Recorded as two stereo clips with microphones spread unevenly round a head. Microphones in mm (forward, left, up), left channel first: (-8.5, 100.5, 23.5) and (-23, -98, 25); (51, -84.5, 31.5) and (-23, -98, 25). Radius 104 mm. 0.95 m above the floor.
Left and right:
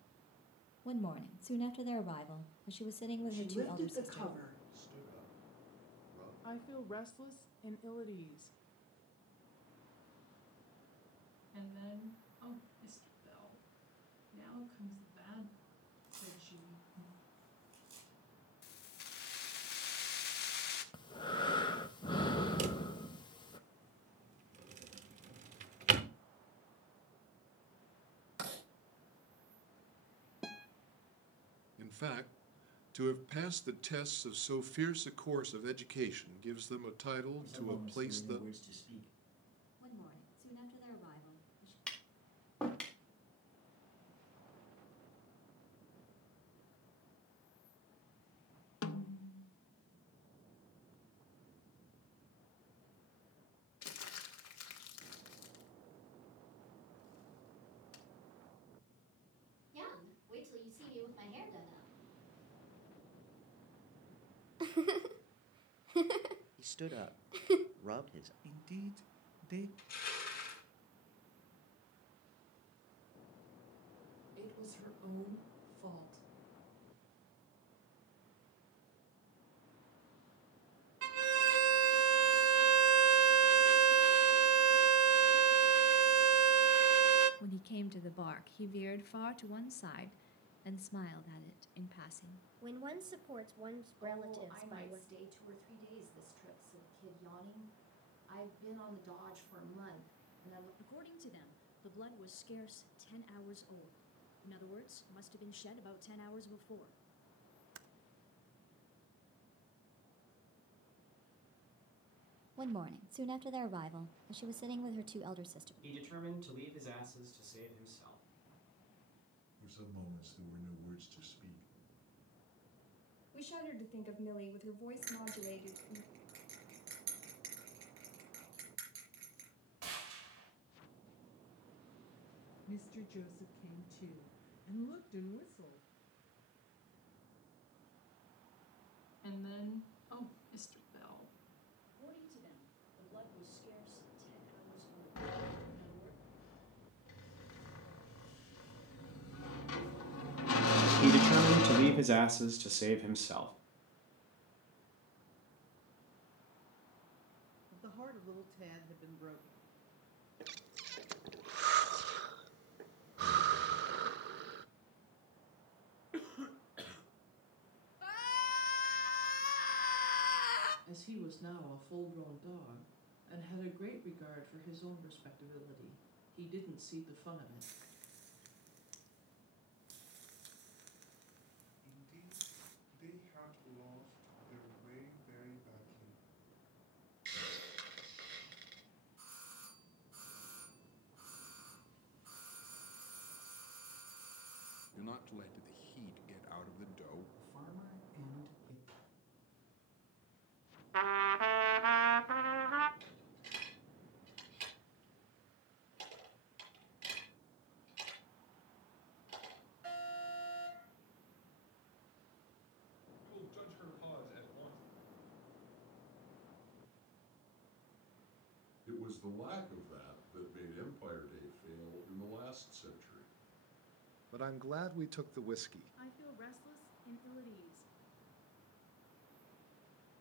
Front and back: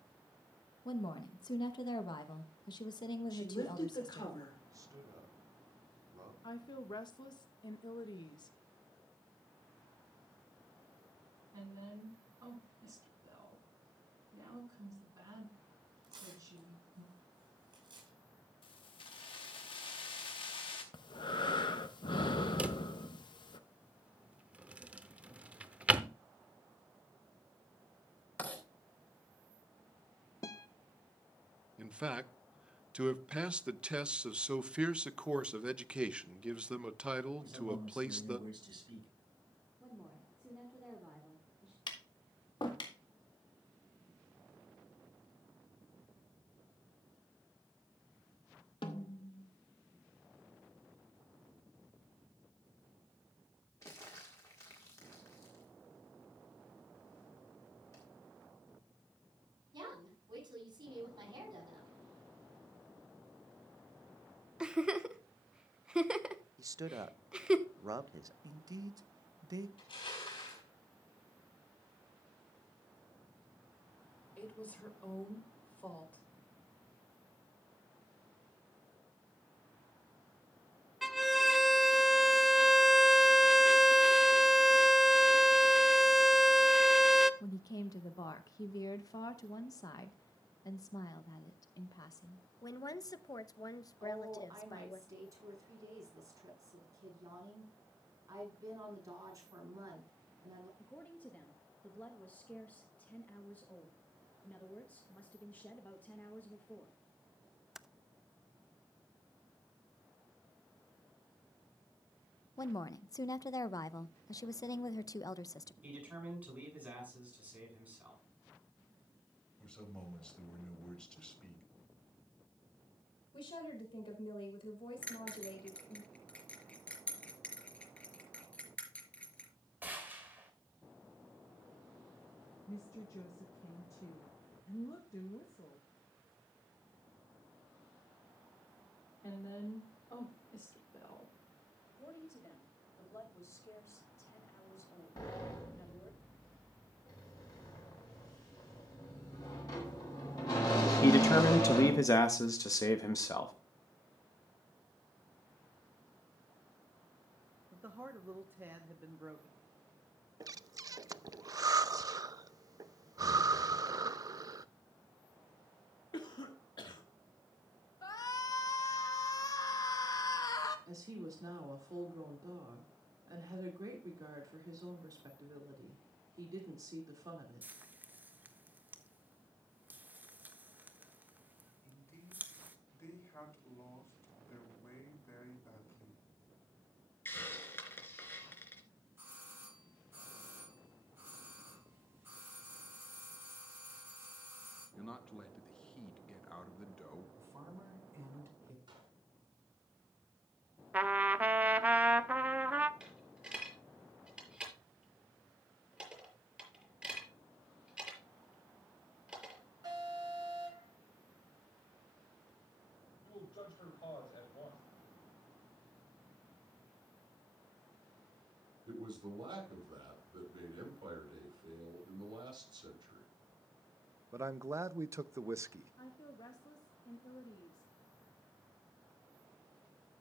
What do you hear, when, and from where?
0.8 s a woman speaking: 25° left, 0.9 m
3.3 s a woman speaking: 15° right, 3.5 m
4.7 s a man speaking: 130° right, 3.5 m
6.4 s a woman speaking: 20° left, 0.9 m
11.5 s a woman speaking: 130° right, 9 m
16.0 s tearing paper: 160° right, 6.5 m
18.6 s keys jangling: 40° left, 0.9 m
20.9 s breathing: 20° left, 0.7 m
22.6 s a drawer: 105° right, 0.6 m
28.4 s writing: 60° right, 4.5 m
30.4 s a guitar: 10° right, 0.5 m
31.8 s a man speaking: 100° right, 0.7 m
37.4 s a man speaking: 150° right, 8.5 m
39.8 s a woman speaking: 95° left, 1.8 m
41.9 s tapping: straight ahead, 2 m
48.8 s a snare drum: 60° left, 0.5 m
53.8 s crumpling: 85° left, 1.5 m
59.7 s a woman speaking: 150° right, 7 m
64.6 s a giggle: 120° right, 0.9 m
66.6 s a man speaking: 140° right, 0.6 m
68.4 s a man speaking: 135° right, 1.0 m
69.8 s crushing: 40° left, 3.5 m
74.4 s a woman speaking: 60° right, 4 m
81.0 s a violin: 80° right, 0.8 m
87.4 s a woman speaking: 55° left, 0.6 m
92.6 s a woman speaking: 25° right, 0.8 m
94.0 s a woman speaking: 130° right, 8.5 m
100.8 s a woman speaking: 85° left, 1.0 m
107.8 s typing on a keyboard: 90° right, 0.6 m
112.6 s a woman speaking: 30° right, 0.5 m
115.8 s a man speaking: 105° right, 7.5 m
119.6 s a man speaking: 70° right, 4.5 m
123.3 s a woman speaking: 25° left, 3 m
125.0 s a bell: 65° right, 4.5 m
129.8 s a gunshot: 105° right, 3.5 m
132.7 s a woman speaking: 60° left, 0.9 m
139.2 s a woman speaking: 75° left, 2.5 m
141.8 s a woman speaking: 40° right, 5 m
145.2 s a sliding door: 70° left, 1.6 m
151.0 s a man speaking: 35° right, 0.9 m
157.7 s a man speaking: 125° right, 1.0 m
160.4 s breathing: 130° right, 0.5 m
166.1 s a cough: 10° right, 1.6 m
168.0 s a shout: 50° left, 0.9 m
170.9 s a woman speaking: 130° right, 2.5 m
177.6 s frying: 110° right, 1.5 m
181.8 s a man speaking: 45° right, 5 m
187.2 s a hiss: 50° right, 3 m
189.2 s a doorbell: 115° right, 8 m
195.0 s a man speaking: 90° left, 0.7 m
197.4 s a woman speaking: 120° right, 5 m
198.9 s a gunshot: 150° right, 5.5 m
200.9 s a trumpet: 100° right, 0.7 m
203.0 s a dropped coin: 95° right, 6.5 m
209.8 s an alarm: 140° right, 8 m
213.2 s a man speaking: 45° left, 4 m
218.9 s a man speaking: 150° right, 6.5 m
224.3 s a man speaking: 120° right, 0.6 m
226.0 s a woman speaking: 60° left, 1.3 m